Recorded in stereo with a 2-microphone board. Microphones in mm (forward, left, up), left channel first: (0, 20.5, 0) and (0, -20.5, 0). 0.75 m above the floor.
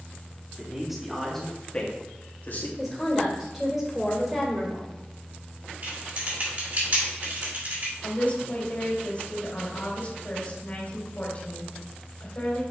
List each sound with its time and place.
0.6 s a man speaking: 10° right (ahead or behind), 1.9 m; by 2.7 s 50° left (ahead or behind), 1.8 m
2.8 s a woman speaking: 5° right (ahead or behind), 1.8 m
5.8 s typing on a keyboard: 45° right (ahead or behind), 2.5 m
8.0 s a woman speaking: 35° left (ahead or behind), 2.5 m